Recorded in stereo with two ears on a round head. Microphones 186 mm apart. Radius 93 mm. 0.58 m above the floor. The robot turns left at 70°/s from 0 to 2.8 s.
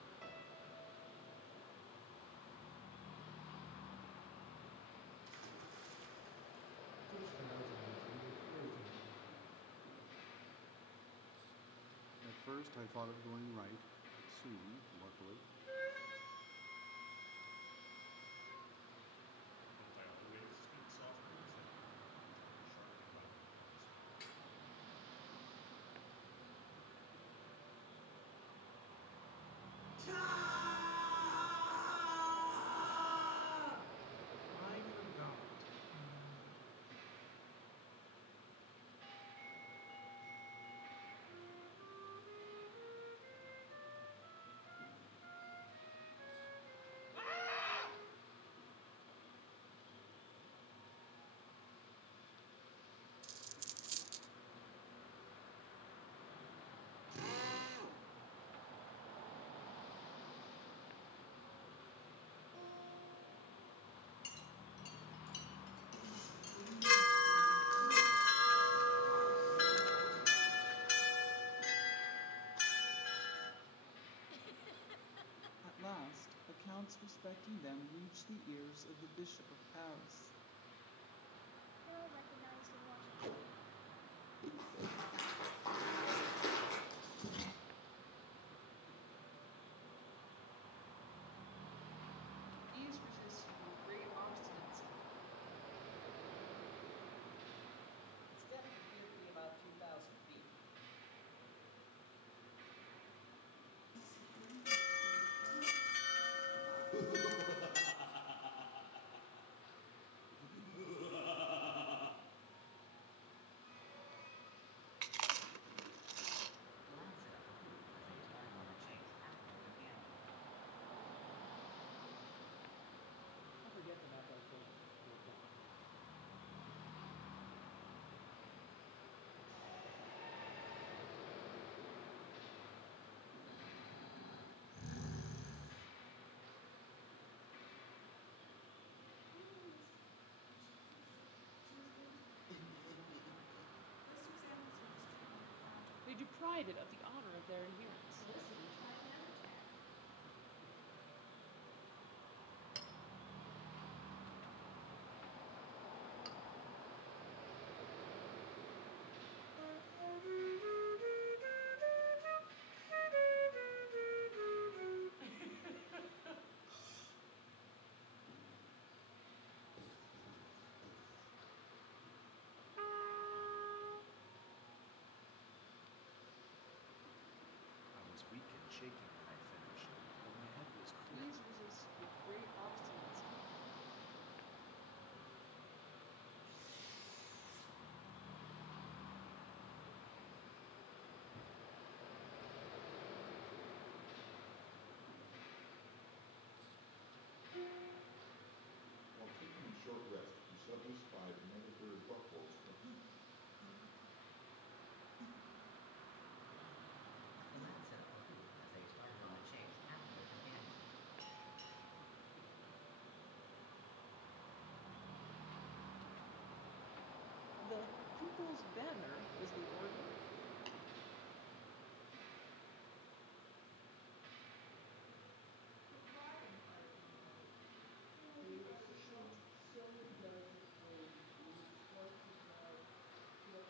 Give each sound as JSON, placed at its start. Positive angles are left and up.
{"t": 0.2, "sound": "a piano", "azimuth_deg": -175, "distance_m": 2.5}
{"t": 5.3, "sound": "a splash", "side_deg": -65, "distance_m": 0.7}
{"t": 7.1, "sound": "a man speaking", "side_deg": -45, "distance_m": 7.0}
{"t": 12.2, "sound": "a man speaking", "side_deg": -20, "distance_m": 0.6}
{"t": 15.7, "sound": "a flute", "side_deg": 5, "distance_m": 1.4}
{"t": 19.8, "sound": "a man speaking", "side_deg": 65, "distance_m": 3.0}
{"t": 24.1, "sound": "dripping", "side_deg": 45, "distance_m": 6.5}
{"t": 30.0, "sound": "a scream", "side_deg": -15, "distance_m": 7.5}
{"t": 34.5, "sound": "a woman speaking", "side_deg": 70, "distance_m": 1.6}
{"t": 39.0, "sound": "a doorbell", "side_deg": 5, "distance_m": 3.5}
{"t": 41.2, "sound": "a flute", "side_deg": -60, "distance_m": 1.3}
{"t": 47.1, "sound": "a scream", "side_deg": 10, "distance_m": 2.0}
{"t": 53.2, "sound": "a dropped coin", "side_deg": -65, "distance_m": 0.5}
{"t": 57.1, "sound": "a drill", "side_deg": -55, "distance_m": 1.3}
{"t": 62.5, "sound": "a guitar", "side_deg": 0, "distance_m": 8.5}
{"t": 64.2, "sound": "a clink", "side_deg": 55, "distance_m": 3.5}
{"t": 65.9, "sound": "a chime", "side_deg": 70, "distance_m": 1.4}
{"t": 74.3, "sound": "a giggle", "side_deg": 55, "distance_m": 0.6}
{"t": 75.6, "sound": "a woman speaking", "side_deg": 15, "distance_m": 0.8}
{"t": 81.9, "sound": "a woman speaking", "side_deg": -20, "distance_m": 0.9}
{"t": 83.2, "sound": "tape being pulled", "side_deg": -45, "distance_m": 1.9}
{"t": 84.6, "sound": "a rattle", "side_deg": 15, "distance_m": 7.0}
{"t": 86.9, "sound": "writing", "side_deg": 25, "distance_m": 2.5}
{"t": 92.7, "sound": "a woman speaking", "side_deg": -75, "distance_m": 2.5}
{"t": 98.3, "sound": "a man speaking", "side_deg": 25, "distance_m": 3.0}
{"t": 104.0, "sound": "a chime", "side_deg": 35, "distance_m": 0.6}
{"t": 106.9, "sound": "laughter", "side_deg": 50, "distance_m": 1.3}
{"t": 113.6, "sound": "a squeak", "side_deg": -25, "distance_m": 8.0}
{"t": 115.0, "sound": "chewing", "side_deg": -80, "distance_m": 0.6}
{"t": 116.9, "sound": "a man speaking", "side_deg": 0, "distance_m": 4.5}
{"t": 123.6, "sound": "a man speaking", "side_deg": 40, "distance_m": 1.0}
{"t": 129.5, "sound": "a shout", "side_deg": 10, "distance_m": 8.5}
{"t": 133.5, "sound": "snoring", "side_deg": 70, "distance_m": 1.5}
{"t": 139.3, "sound": "a woman speaking", "side_deg": 55, "distance_m": 3.0}
{"t": 142.5, "sound": "laughter", "side_deg": 20, "distance_m": 2.0}
{"t": 144.1, "sound": "a woman speaking", "side_deg": 75, "distance_m": 3.0}
{"t": 146.1, "sound": "a woman speaking", "side_deg": -35, "distance_m": 0.8}
{"t": 148.2, "sound": "a woman speaking", "side_deg": 30, "distance_m": 5.5}
{"t": 152.8, "sound": "a clink", "side_deg": -40, "distance_m": 1.8}
{"t": 159.6, "sound": "a flute", "side_deg": -45, "distance_m": 0.5}
{"t": 165.2, "sound": "a giggle", "side_deg": -10, "distance_m": 2.5}
{"t": 166.7, "sound": "cutlery clinking", "side_deg": -70, "distance_m": 3.5}
{"t": 169.8, "sound": "writing", "side_deg": -35, "distance_m": 9.0}
{"t": 172.8, "sound": "a trumpet", "side_deg": -35, "distance_m": 0.8}
{"t": 177.9, "sound": "a man speaking", "side_deg": 0, "distance_m": 1.1}
{"t": 181.1, "sound": "a woman speaking", "side_deg": -15, "distance_m": 0.8}
{"t": 186.4, "sound": "tearing paper", "side_deg": -10, "distance_m": 8.5}
{"t": 191.3, "sound": "a whoosh", "side_deg": 40, "distance_m": 4.0}
{"t": 197.5, "sound": "a piano", "side_deg": -70, "distance_m": 3.5}
{"t": 199.2, "sound": "a man speaking", "side_deg": -25, "distance_m": 9.5}
{"t": 202.8, "sound": "laughter", "side_deg": -75, "distance_m": 4.5}
{"t": 207.5, "sound": "a man speaking", "side_deg": 60, "distance_m": 3.0}
{"t": 211.2, "sound": "a bell", "side_deg": -15, "distance_m": 5.0}
{"t": 217.6, "sound": "a woman speaking", "side_deg": 15, "distance_m": 0.9}
{"t": 220.7, "sound": "tapping", "side_deg": -30, "distance_m": 2.0}
{"t": 225.9, "sound": "a woman speaking", "side_deg": -25, "distance_m": 5.5}
{"t": 228.4, "sound": "a woman speaking", "side_deg": -40, "distance_m": 9.0}